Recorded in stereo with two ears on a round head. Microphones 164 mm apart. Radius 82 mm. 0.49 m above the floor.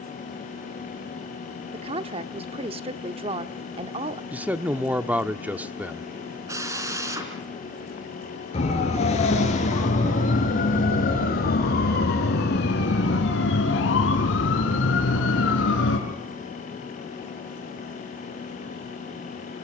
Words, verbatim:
The contract was pretty strictly drawn, and all... He said no more about it just then.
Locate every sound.
1.7 s a woman speaking: 30° right (ahead or behind), 0.8 m
4.3 s a man speaking: 10° right (ahead or behind), 0.7 m
6.5 s a drill: 20° right (ahead or behind), 3.5 m
8.5 s a siren: 35° left (ahead or behind), 7 m; by 16.0 s 75° left (ahead or behind), 5 m